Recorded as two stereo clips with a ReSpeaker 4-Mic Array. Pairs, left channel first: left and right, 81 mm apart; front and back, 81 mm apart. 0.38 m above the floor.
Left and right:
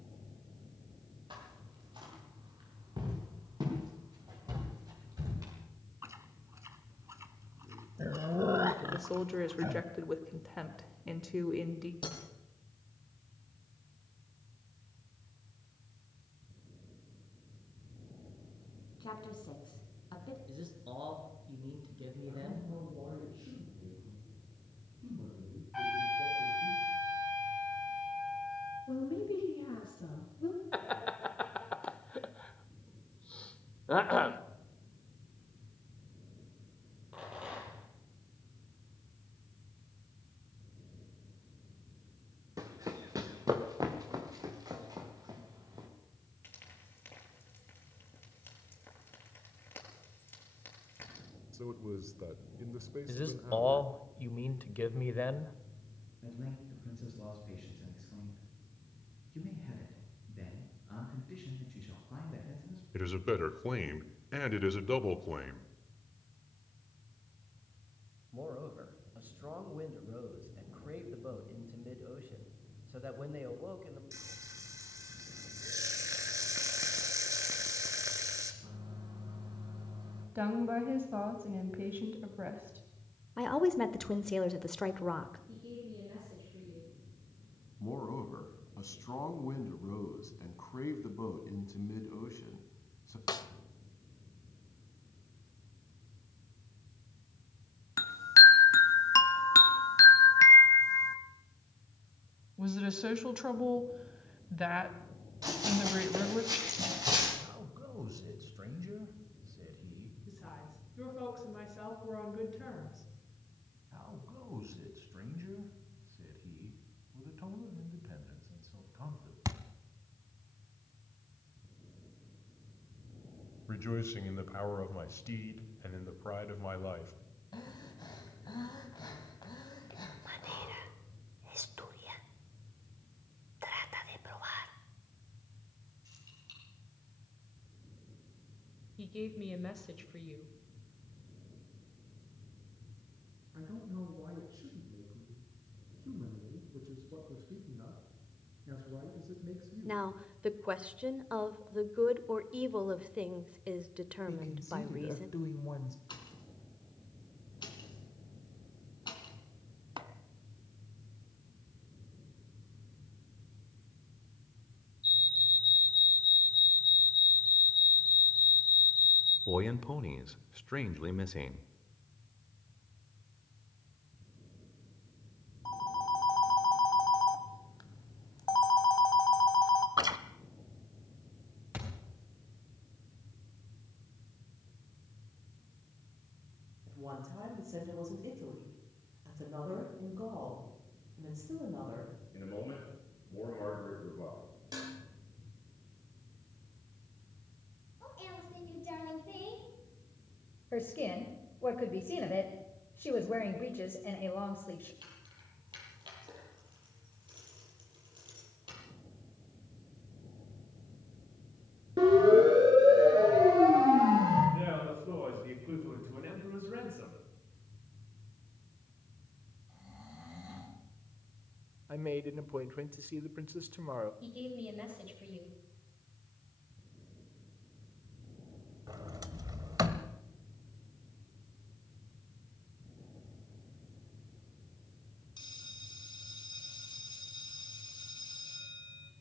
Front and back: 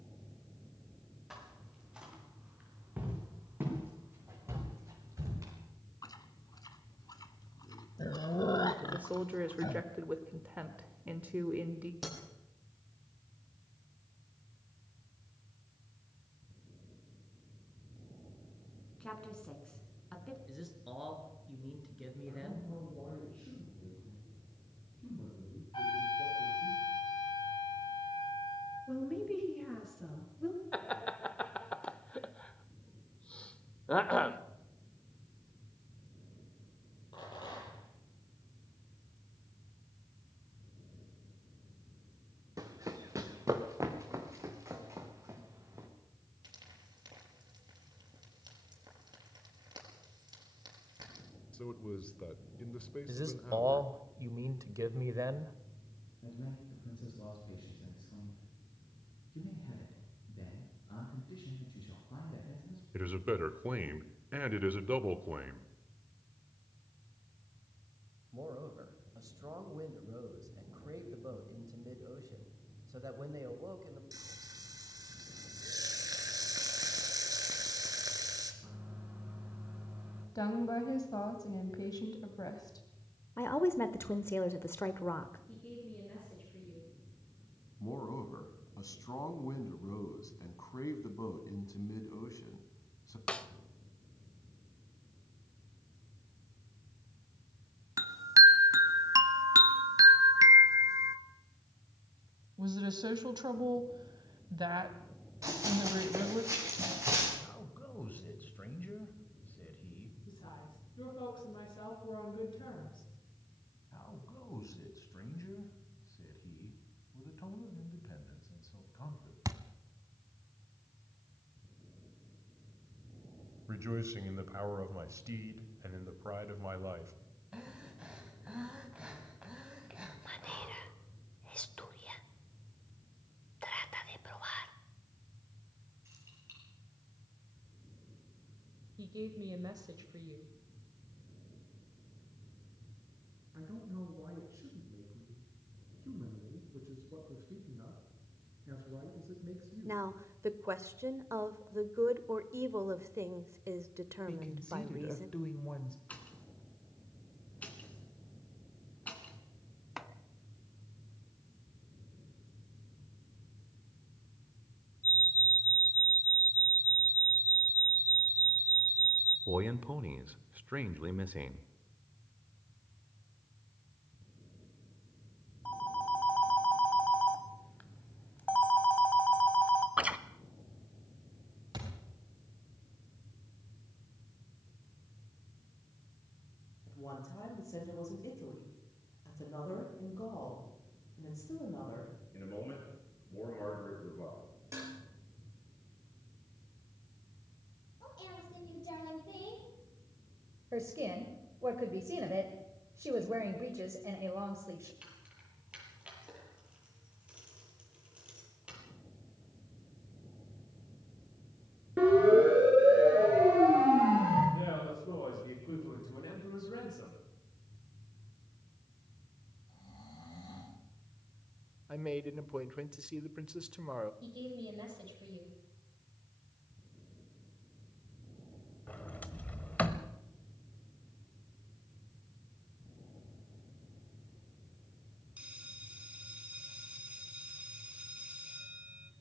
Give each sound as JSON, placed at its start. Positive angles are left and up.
{"t": 1.3, "sound": "footsteps", "azimuth_deg": -95, "distance_m": 9.0}
{"t": 6.0, "sound": "chewing", "azimuth_deg": -35, "distance_m": 1.0}
{"t": 8.8, "sound": "a woman speaking", "azimuth_deg": -175, "distance_m": 1.4}
{"t": 12.0, "sound": "breaking glass", "azimuth_deg": 90, "distance_m": 4.5}
{"t": 19.0, "sound": "a woman speaking", "azimuth_deg": 80, "distance_m": 4.5}
{"t": 20.5, "sound": "a man speaking", "azimuth_deg": -90, "distance_m": 4.5}
{"t": 22.3, "sound": "a man speaking", "azimuth_deg": -75, "distance_m": 9.0}
{"t": 25.7, "sound": "a trumpet", "azimuth_deg": -5, "distance_m": 9.0}
{"t": 28.9, "sound": "a woman speaking", "azimuth_deg": 90, "distance_m": 7.0}
{"t": 30.7, "sound": "laughter", "azimuth_deg": 45, "distance_m": 0.8}
{"t": 37.1, "sound": "a rattle", "azimuth_deg": -15, "distance_m": 8.5}
{"t": 42.6, "sound": "running footsteps", "azimuth_deg": -135, "distance_m": 2.5}
{"t": 46.4, "sound": "frying", "azimuth_deg": 155, "distance_m": 5.5}
{"t": 51.5, "sound": "a man speaking", "azimuth_deg": -65, "distance_m": 1.0}
{"t": 53.1, "sound": "a man speaking", "azimuth_deg": 150, "distance_m": 1.1}
{"t": 56.2, "sound": "a man speaking", "azimuth_deg": 5, "distance_m": 6.0}
{"t": 62.9, "sound": "a man speaking", "azimuth_deg": 180, "distance_m": 1.0}
{"t": 68.3, "sound": "a man speaking", "azimuth_deg": -155, "distance_m": 1.9}
{"t": 74.1, "sound": "frying", "azimuth_deg": -140, "distance_m": 2.0}
{"t": 78.6, "sound": "a microwave", "azimuth_deg": -110, "distance_m": 4.0}
{"t": 80.3, "sound": "a woman speaking", "azimuth_deg": -30, "distance_m": 2.0}
{"t": 83.4, "sound": "a woman speaking", "azimuth_deg": 10, "distance_m": 1.0}
{"t": 85.5, "sound": "a woman speaking", "azimuth_deg": -70, "distance_m": 8.0}
{"t": 87.8, "sound": "a man speaking", "azimuth_deg": 45, "distance_m": 2.5}
{"t": 93.3, "sound": "a snare drum", "azimuth_deg": 75, "distance_m": 0.9}
{"t": 98.0, "sound": "a chime", "azimuth_deg": 140, "distance_m": 1.1}
{"t": 102.6, "sound": "a woman speaking", "azimuth_deg": -170, "distance_m": 1.9}
{"t": 105.4, "sound": "running footsteps", "azimuth_deg": -130, "distance_m": 6.5}
{"t": 107.4, "sound": "a man speaking", "azimuth_deg": -65, "distance_m": 2.5}
{"t": 110.3, "sound": "a woman speaking", "azimuth_deg": 0, "distance_m": 6.5}
{"t": 113.9, "sound": "a man speaking", "azimuth_deg": -40, "distance_m": 3.0}
{"t": 119.5, "sound": "a thud", "azimuth_deg": -135, "distance_m": 0.9}
{"t": 123.7, "sound": "a man speaking", "azimuth_deg": 135, "distance_m": 1.7}
{"t": 127.5, "sound": "breathing", "azimuth_deg": 105, "distance_m": 3.0}
{"t": 130.2, "sound": "whispering", "azimuth_deg": -60, "distance_m": 1.1}
{"t": 136.1, "sound": "keys jangling", "azimuth_deg": -125, "distance_m": 7.5}
{"t": 139.0, "sound": "a woman speaking", "azimuth_deg": 175, "distance_m": 1.5}
{"t": 143.5, "sound": "a man speaking", "azimuth_deg": -130, "distance_m": 4.5}
{"t": 149.8, "sound": "a woman speaking", "azimuth_deg": -155, "distance_m": 1.1}
{"t": 154.3, "sound": "a woman speaking", "azimuth_deg": 75, "distance_m": 1.3}
{"t": 156.1, "sound": "a pop", "azimuth_deg": 70, "distance_m": 3.0}
{"t": 160.0, "sound": "chopping", "azimuth_deg": -95, "distance_m": 0.9}
{"t": 165.0, "sound": "a fire alarm", "azimuth_deg": 65, "distance_m": 6.5}
{"t": 169.5, "sound": "a man speaking", "azimuth_deg": 155, "distance_m": 0.8}
{"t": 175.7, "sound": "a phone ringing", "azimuth_deg": 70, "distance_m": 1.7}
{"t": 180.0, "sound": "chewing", "azimuth_deg": -110, "distance_m": 0.9}
{"t": 181.7, "sound": "a thud", "azimuth_deg": -155, "distance_m": 7.5}
{"t": 186.9, "sound": "a woman speaking", "azimuth_deg": -45, "distance_m": 9.5}
{"t": 192.3, "sound": "a man speaking", "azimuth_deg": 55, "distance_m": 7.5}
{"t": 194.7, "sound": "dishes clattering", "azimuth_deg": -125, "distance_m": 6.0}
{"t": 198.0, "sound": "a woman speaking", "azimuth_deg": 30, "distance_m": 8.5}
{"t": 200.7, "sound": "a woman speaking", "azimuth_deg": 145, "distance_m": 1.9}
{"t": 205.0, "sound": "keys jangling", "azimuth_deg": -105, "distance_m": 7.5}
{"t": 212.0, "sound": "a siren", "azimuth_deg": -110, "distance_m": 8.0}
{"t": 214.5, "sound": "a man speaking", "azimuth_deg": -30, "distance_m": 10.0}
{"t": 219.7, "sound": "snoring", "azimuth_deg": -10, "distance_m": 7.0}
{"t": 221.9, "sound": "a man speaking", "azimuth_deg": -115, "distance_m": 0.8}
{"t": 224.2, "sound": "a woman speaking", "azimuth_deg": -160, "distance_m": 8.5}
{"t": 228.9, "sound": "a sliding door", "azimuth_deg": -65, "distance_m": 1.3}
{"t": 235.4, "sound": "a bell", "azimuth_deg": 105, "distance_m": 1.7}